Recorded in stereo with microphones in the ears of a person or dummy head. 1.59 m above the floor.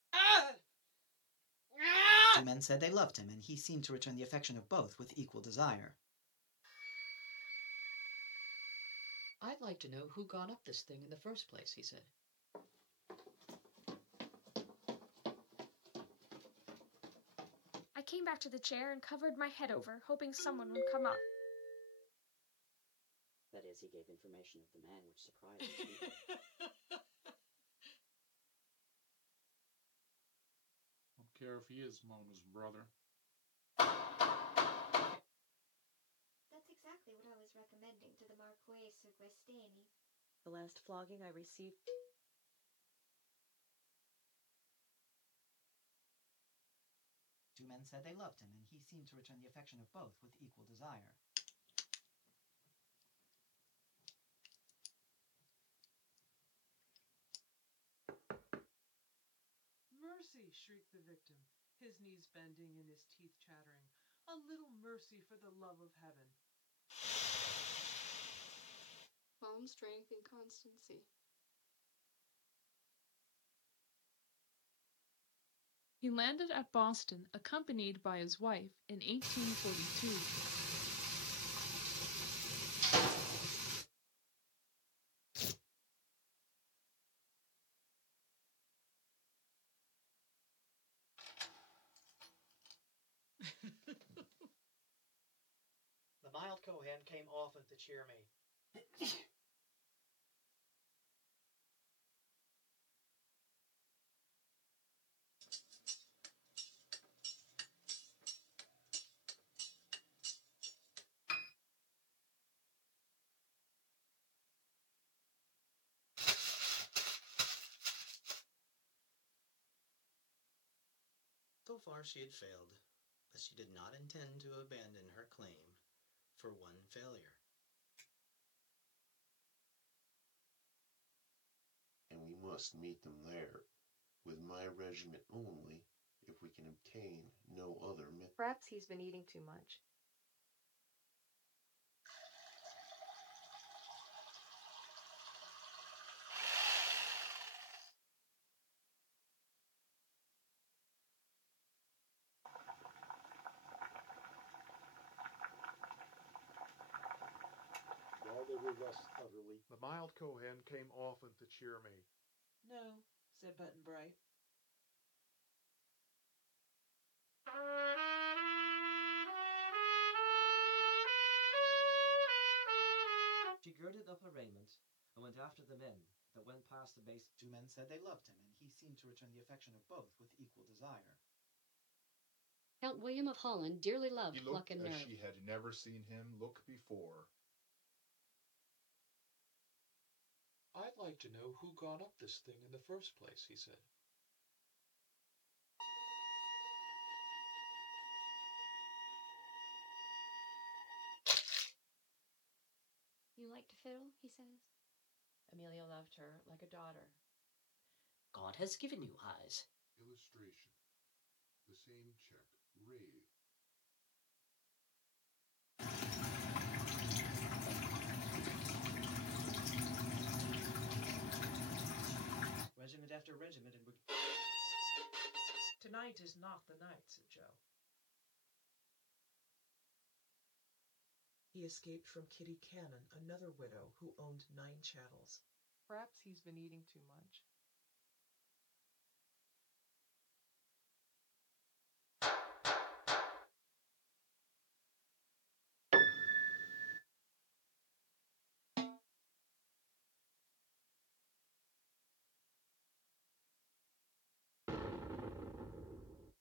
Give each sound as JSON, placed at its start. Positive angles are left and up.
{"t": 0.1, "sound": "a scream", "side_deg": -15, "distance_m": 3.5}
{"t": 2.3, "sound": "a man speaking", "side_deg": 65, "distance_m": 1.3}
{"t": 6.6, "sound": "a flute", "side_deg": -15, "distance_m": 3.5}
{"t": 9.4, "sound": "a woman speaking", "side_deg": -50, "distance_m": 1.4}
{"t": 12.5, "sound": "running footsteps", "side_deg": 0, "distance_m": 3.0}
{"t": 17.9, "sound": "a woman speaking", "side_deg": 70, "distance_m": 0.7}
{"t": 20.4, "sound": "a doorbell", "side_deg": 5, "distance_m": 1.9}
{"t": 23.5, "sound": "a man speaking", "side_deg": -30, "distance_m": 4.0}
{"t": 25.6, "sound": "a giggle", "side_deg": 35, "distance_m": 1.4}
{"t": 31.2, "sound": "a man speaking", "side_deg": -70, "distance_m": 1.0}
{"t": 33.8, "sound": "hammering", "side_deg": 30, "distance_m": 1.7}
{"t": 36.5, "sound": "a woman speaking", "side_deg": -55, "distance_m": 2.5}
{"t": 40.5, "sound": "a woman speaking", "side_deg": -10, "distance_m": 0.8}
{"t": 41.9, "sound": "a cowbell", "side_deg": 30, "distance_m": 0.8}
{"t": 47.6, "sound": "a man speaking", "side_deg": 5, "distance_m": 2.5}
{"t": 51.4, "sound": "crushing", "side_deg": 40, "distance_m": 0.6}
{"t": 58.1, "sound": "knocking", "side_deg": -50, "distance_m": 0.7}
{"t": 59.9, "sound": "a woman speaking", "side_deg": -5, "distance_m": 3.0}
{"t": 66.9, "sound": "a splash", "side_deg": 35, "distance_m": 0.6}
{"t": 69.4, "sound": "a woman speaking", "side_deg": 85, "distance_m": 1.1}
{"t": 76.0, "sound": "a woman speaking", "side_deg": 55, "distance_m": 0.7}
{"t": 79.2, "sound": "frying", "side_deg": -10, "distance_m": 4.0}
{"t": 82.8, "sound": "a door slam", "side_deg": -45, "distance_m": 3.5}
{"t": 85.3, "sound": "tearing paper", "side_deg": 50, "distance_m": 0.6}
{"t": 91.2, "sound": "keys jangling", "side_deg": 10, "distance_m": 2.5}
{"t": 93.4, "sound": "a giggle", "side_deg": -55, "distance_m": 0.8}
{"t": 96.2, "sound": "a man speaking", "side_deg": -40, "distance_m": 5.0}
{"t": 98.7, "sound": "a sneeze", "side_deg": -15, "distance_m": 3.0}
{"t": 105.4, "sound": "scissors", "side_deg": -65, "distance_m": 1.4}
{"t": 111.3, "sound": "a piano", "side_deg": 55, "distance_m": 1.4}
{"t": 116.2, "sound": "crumpling", "side_deg": -55, "distance_m": 3.5}
{"t": 121.7, "sound": "a man speaking", "side_deg": 75, "distance_m": 1.4}
{"t": 128.0, "sound": "a finger snap", "side_deg": -15, "distance_m": 2.0}
{"t": 132.1, "sound": "a man speaking", "side_deg": -50, "distance_m": 2.0}
{"t": 138.4, "sound": "a woman speaking", "side_deg": -10, "distance_m": 1.0}
{"t": 142.1, "sound": "a running tap", "side_deg": -65, "distance_m": 2.5}
{"t": 146.3, "sound": "sawing", "side_deg": -15, "distance_m": 0.5}
{"t": 152.4, "sound": "boiling", "side_deg": -40, "distance_m": 1.0}
{"t": 158.2, "sound": "a man speaking", "side_deg": -30, "distance_m": 3.5}
{"t": 159.7, "sound": "a man speaking", "side_deg": 15, "distance_m": 0.8}
{"t": 162.6, "sound": "a woman speaking", "side_deg": -30, "distance_m": 4.0}
{"t": 167.5, "sound": "a trumpet", "side_deg": -50, "distance_m": 4.5}
{"t": 173.6, "sound": "a man speaking", "side_deg": -65, "distance_m": 2.5}
{"t": 177.4, "sound": "a man speaking", "side_deg": -45, "distance_m": 2.5}
{"t": 182.8, "sound": "a woman speaking", "side_deg": -35, "distance_m": 0.8}
{"t": 184.3, "sound": "a man speaking", "side_deg": -30, "distance_m": 2.5}
{"t": 190.7, "sound": "a woman speaking", "side_deg": -45, "distance_m": 4.5}
{"t": 195.8, "sound": "a violin", "side_deg": 15, "distance_m": 1.8}
{"t": 201.3, "sound": "crumpling", "side_deg": 10, "distance_m": 2.0}
{"t": 203.4, "sound": "a woman speaking", "side_deg": -5, "distance_m": 2.0}
{"t": 205.5, "sound": "a woman speaking", "side_deg": 5, "distance_m": 1.0}
{"t": 208.3, "sound": "a man speaking", "side_deg": 50, "distance_m": 1.5}
{"t": 210.0, "sound": "a man speaking", "side_deg": -55, "distance_m": 3.5}
{"t": 215.8, "sound": "dripping", "side_deg": 30, "distance_m": 1.3}
{"t": 222.8, "sound": "a man speaking", "side_deg": -45, "distance_m": 2.5}
{"t": 224.1, "sound": "a violin", "side_deg": -5, "distance_m": 2.5}
{"t": 225.8, "sound": "a woman speaking", "side_deg": 65, "distance_m": 1.9}
{"t": 231.5, "sound": "a woman speaking", "side_deg": -20, "distance_m": 5.0}
{"t": 235.9, "sound": "a woman speaking", "side_deg": -10, "distance_m": 1.2}
{"t": 242.2, "sound": "a gunshot", "side_deg": 5, "distance_m": 2.5}
{"t": 245.9, "sound": "a piano", "side_deg": -40, "distance_m": 0.9}
{"t": 248.8, "sound": "a snare drum", "side_deg": -35, "distance_m": 1.8}
{"t": 254.7, "sound": "an explosion", "side_deg": -15, "distance_m": 1.2}